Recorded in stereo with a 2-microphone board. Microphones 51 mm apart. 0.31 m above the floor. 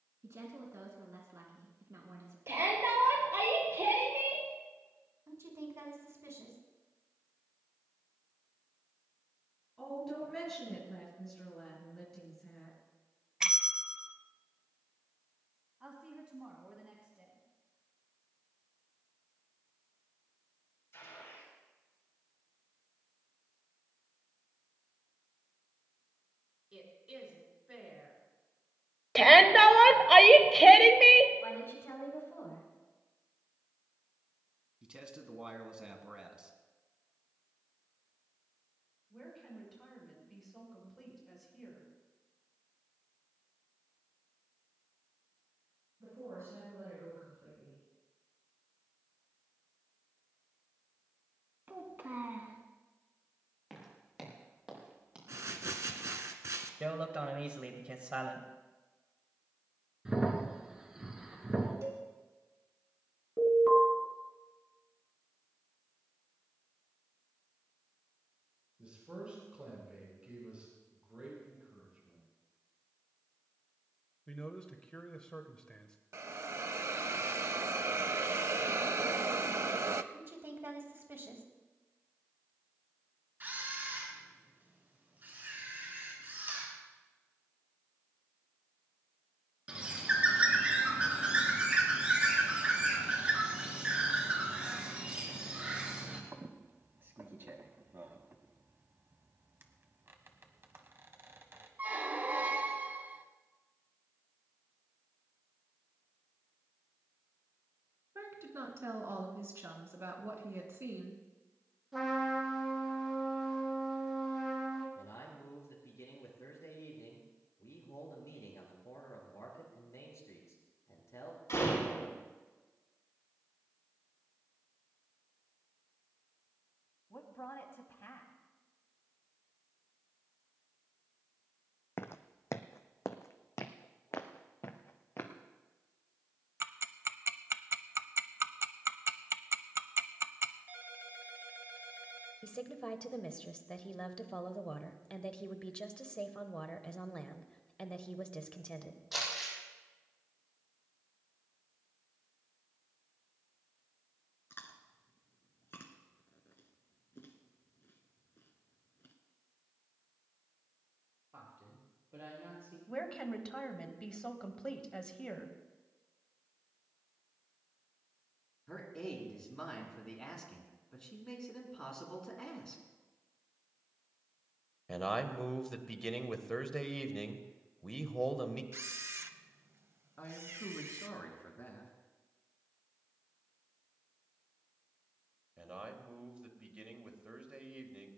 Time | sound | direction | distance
0.2 | a woman speaking | 70° right (ahead or behind) | 3 m
2.5 | a shout | 55° right (ahead or behind) | 6 m
5.3 | a woman speaking | 65° right (ahead or behind) | 3.5 m
9.8 | a woman speaking | 5° left (ahead or behind) | 6.5 m
13.4 | a bell | 15° right (ahead or behind) | 0.5 m
15.8 | a woman speaking | 25° right (ahead or behind) | 2.5 m
20.9 | a gunshot | 55° left (ahead or behind) | 8.5 m
26.7 | a woman speaking | 20° right (ahead or behind) | 5 m
29.1 | a shout | 5° left (ahead or behind) | 1.0 m
31.4 | a woman speaking | 50° left (ahead or behind) | 5.5 m
34.8 | a man speaking | 15° right (ahead or behind) | 2 m
39.1 | a woman speaking | 5° left (ahead or behind) | 7 m
46.0 | a woman speaking | 80° right | 7 m
51.7 | a child speaking | 45° right (ahead or behind) | 2 m
53.7 | footsteps | 5° right (ahead or behind) | 6.5 m
55.3 | crumpling | 75° right (ahead or behind) | 1.1 m
56.8 | a man speaking | 25° right (ahead or behind) | 1.3 m
60.0 | a crack | 15° right (ahead or behind) | 2.5 m
61.8 | a cowbell | 65° right (ahead or behind) | 3.5 m
63.4 | an alarm | 5° right (ahead or behind) | 4.5 m
68.8 | a man speaking | 20° right (ahead or behind) | 6.5 m
74.3 | a man speaking | 20° left (ahead or behind) | 1.0 m
76.1 | a hiss | 65° right (ahead or behind) | 0.5 m
80.1 | a woman speaking | 50° right (ahead or behind) | 2 m
83.4 | a camera shutter | 40° right (ahead or behind) | 4 m
89.7 | a bird | 20° right (ahead or behind) | 3 m
96.3 | a squeak | 50° right (ahead or behind) | 1.3 m
101.8 | a squeak | 35° right (ahead or behind) | 1.1 m
108.2 | a woman speaking | 55° right (ahead or behind) | 2.5 m
111.9 | a trumpet | 5° right (ahead or behind) | 4.5 m
115.0 | a man speaking | 75° left (ahead or behind) | 4.5 m
121.5 | a door slam | 70° left (ahead or behind) | 6.5 m
127.1 | a woman speaking | 55° left (ahead or behind) | 2 m
132.0 | footsteps | 50° left (ahead or behind) | 0.7 m
136.6 | ticking | 60° right (ahead or behind) | 0.5 m
140.7 | a ringtone | 50° right (ahead or behind) | 3 m
142.4 | a woman speaking | 20° left (ahead or behind) | 1.0 m
149.1 | crumpling | centre (ahead or behind) | 6 m
154.5 | chewing | 50° left (ahead or behind) | 1.4 m
161.3 | a man speaking | 50° right (ahead or behind) | 6 m
162.9 | a woman speaking | 20° left (ahead or behind) | 1.4 m
168.7 | a man speaking | 15° left (ahead or behind) | 3 m
174.9 | a man speaking | 10° left (ahead or behind) | 1.0 m
178.7 | a camera shutter | 60° right (ahead or behind) | 0.6 m
180.2 | a man speaking | 40° left (ahead or behind) | 3 m
185.6 | a man speaking | 25° right (ahead or behind) | 1.6 m